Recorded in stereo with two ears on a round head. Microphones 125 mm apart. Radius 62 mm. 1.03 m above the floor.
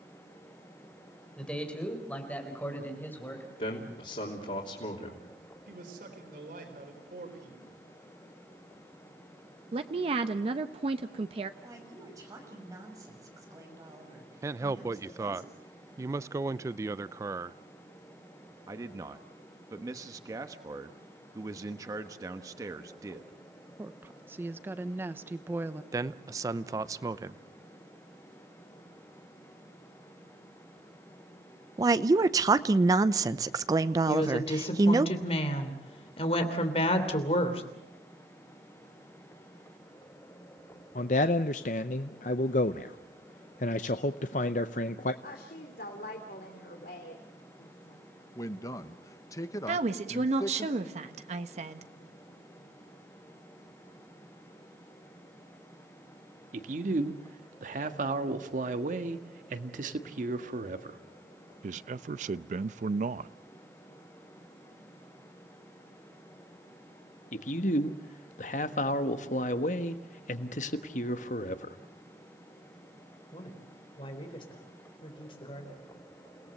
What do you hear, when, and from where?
1.4 s a man speaking: 5° left (ahead or behind), 4 m; by 3.5 s 15° left (ahead or behind), 5 m
3.6 s a man speaking: 55° left (ahead or behind), 3 m
5.7 s a man speaking: 65° right (ahead or behind), 4.5 m
9.7 s a woman speaking: 40° right (ahead or behind), 0.7 m
11.6 s a woman speaking: 25° right (ahead or behind), 6.5 m
14.4 s a man speaking: 20° right (ahead or behind), 0.5 m
18.7 s a man speaking: 25° right (ahead or behind), 1.1 m
23.8 s a woman speaking: 15° right (ahead or behind), 1.0 m
25.9 s a man speaking: 25° right (ahead or behind), 0.7 m
31.8 s a woman speaking: 25° right (ahead or behind), 0.8 m
34.1 s a woman speaking: 45° left (ahead or behind), 3 m
41.0 s a man speaking: 55° left (ahead or behind), 0.6 m
45.2 s a woman speaking: 70° left (ahead or behind), 2.5 m
48.4 s a man speaking: 25° left (ahead or behind), 1.0 m
49.7 s a woman speaking: 50° right (ahead or behind), 1.5 m
56.5 s a man speaking: 60° right (ahead or behind), 1.4 m
61.6 s a man speaking: 55° right (ahead or behind), 0.6 m
67.3 s a man speaking: 55° left (ahead or behind), 1.3 m
73.3 s a man speaking: 40° left (ahead or behind), 4.5 m